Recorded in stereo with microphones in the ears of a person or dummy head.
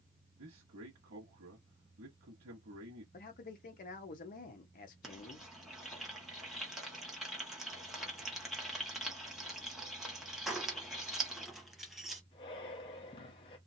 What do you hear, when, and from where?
0.4 s a man speaking: 45° right (ahead or behind), 1.0 m
3.1 s a man speaking: 45° left (ahead or behind), 0.7 m
5.0 s frying: 5° right (ahead or behind), 1.2 m
10.5 s keys jangling: centre (ahead or behind), 0.8 m
12.3 s breathing: 30° left (ahead or behind), 0.6 m